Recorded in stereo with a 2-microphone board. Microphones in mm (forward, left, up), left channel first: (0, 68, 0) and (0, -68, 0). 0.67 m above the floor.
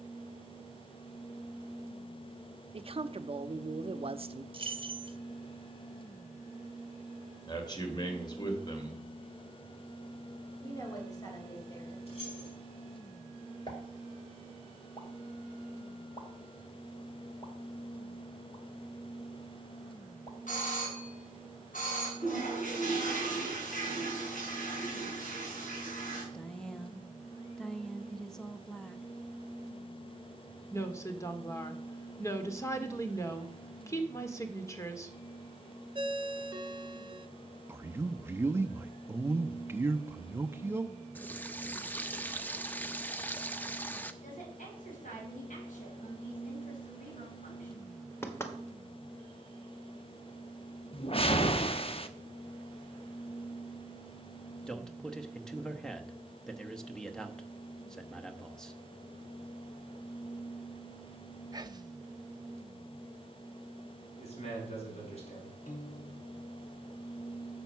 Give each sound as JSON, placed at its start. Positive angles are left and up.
{"t": 2.7, "sound": "a man speaking", "side_deg": -45, "distance_m": 0.7}
{"t": 4.5, "sound": "keys jangling", "side_deg": -40, "distance_m": 0.6}
{"t": 7.5, "sound": "a man speaking", "side_deg": 30, "distance_m": 2.5}
{"t": 10.6, "sound": "a woman speaking", "side_deg": 30, "distance_m": 3.5}
{"t": 12.1, "sound": "keys jangling", "side_deg": 45, "distance_m": 5.0}
{"t": 13.7, "sound": "a pop", "side_deg": 35, "distance_m": 2.0}
{"t": 20.5, "sound": "a doorbell", "side_deg": 75, "distance_m": 3.5}
{"t": 22.2, "sound": "a toilet flushing", "side_deg": 75, "distance_m": 4.0}
{"t": 26.3, "sound": "a woman speaking", "side_deg": 5, "distance_m": 0.8}
{"t": 30.7, "sound": "a woman speaking", "side_deg": 20, "distance_m": 1.4}
{"t": 36.0, "sound": "a ringtone", "side_deg": -35, "distance_m": 0.8}
{"t": 37.7, "sound": "a man speaking", "side_deg": -20, "distance_m": 0.6}
{"t": 41.1, "sound": "a running tap", "side_deg": 15, "distance_m": 0.6}
{"t": 44.2, "sound": "a woman speaking", "side_deg": 70, "distance_m": 5.0}
{"t": 48.2, "sound": "knocking", "side_deg": 20, "distance_m": 1.3}
{"t": 50.9, "sound": "a whoosh", "side_deg": 45, "distance_m": 0.7}
{"t": 54.7, "sound": "a man speaking", "side_deg": 5, "distance_m": 0.9}
{"t": 61.5, "sound": "whispering", "side_deg": -30, "distance_m": 0.8}
{"t": 64.2, "sound": "a man speaking", "side_deg": 50, "distance_m": 5.5}
{"t": 65.7, "sound": "a piano", "side_deg": 70, "distance_m": 1.6}